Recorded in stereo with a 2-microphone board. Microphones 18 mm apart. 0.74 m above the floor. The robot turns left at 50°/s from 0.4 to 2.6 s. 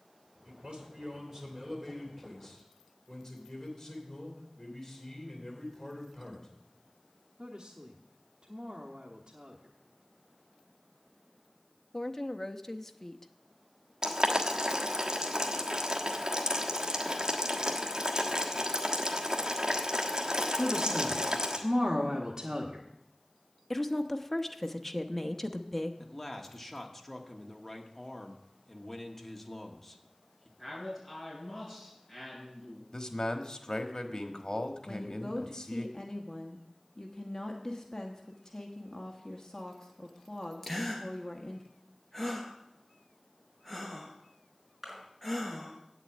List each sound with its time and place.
0.5 s a man speaking: 100° right, 3 m; by 6.5 s 150° left, 3 m
7.4 s a woman speaking: 55° right (ahead or behind), 1.2 m
11.9 s a woman speaking: 25° left (ahead or behind), 0.7 m
14.0 s boiling: 40° right (ahead or behind), 1.3 m
20.6 s a woman speaking: 40° right (ahead or behind), 1.5 m
23.7 s a woman speaking: 15° left (ahead or behind), 0.9 m
26.0 s a man speaking: 15° left (ahead or behind), 1.4 m
30.6 s a man speaking: 15° left (ahead or behind), 7.5 m
32.9 s a man speaking: 50° left (ahead or behind), 1.3 m
34.9 s a woman speaking: 35° left (ahead or behind), 1.2 m
40.6 s a gasp: 10° left (ahead or behind), 2.5 m
44.8 s a splash: 10° right (ahead or behind), 5 m